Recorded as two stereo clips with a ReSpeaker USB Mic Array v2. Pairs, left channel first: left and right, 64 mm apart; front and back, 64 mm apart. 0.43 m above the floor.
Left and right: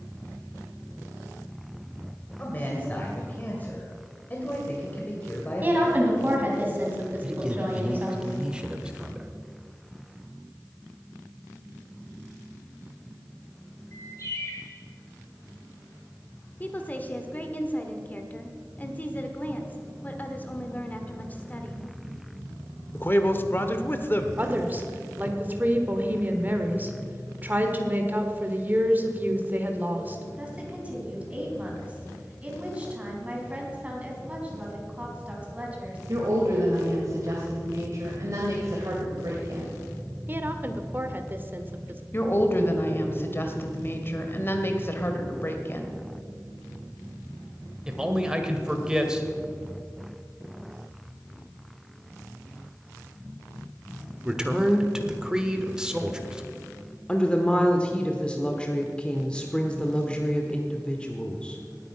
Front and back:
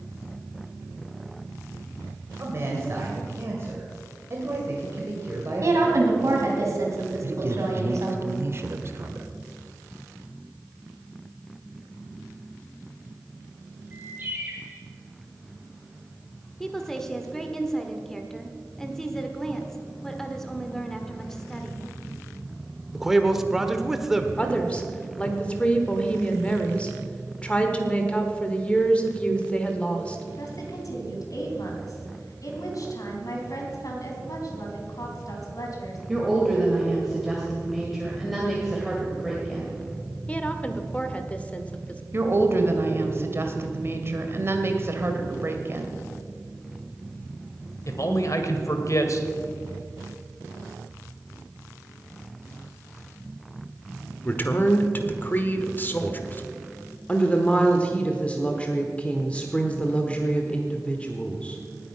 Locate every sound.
2.4 s a man speaking: 145° left, 2 m
5.6 s a woman speaking: 150° right, 2.5 m
7.2 s a man speaking: 160° right, 1.2 m
13.9 s a bird: 125° left, 3 m
16.6 s a woman speaking: 75° left, 1.4 m
22.9 s a man speaking: 100° left, 1.1 m
24.4 s a woman speaking: 55° right, 1.4 m
30.4 s a woman speaking: 20° right, 3 m
36.1 s a woman speaking: 90° right, 2 m
40.3 s a woman speaking: 55° right, 1.0 m
42.1 s a woman speaking: 140° left, 1.7 m
47.9 s a man speaking: 10° right, 1.7 m
54.2 s a man speaking: 20° right, 1.2 m
57.1 s a woman speaking: 40° left, 1.1 m